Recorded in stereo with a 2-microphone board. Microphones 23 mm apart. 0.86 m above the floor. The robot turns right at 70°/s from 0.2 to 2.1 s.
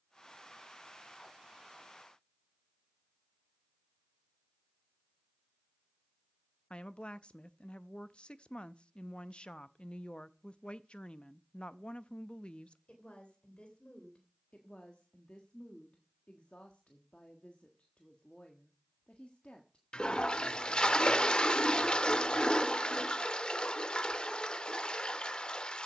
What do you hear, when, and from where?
6.7 s a woman speaking: 40° left (ahead or behind), 0.7 m
12.9 s a woman speaking: 50° left (ahead or behind), 3 m
14.5 s a woman speaking: 50° left (ahead or behind), 1.5 m
19.9 s a toilet flushing: 40° left (ahead or behind), 0.7 m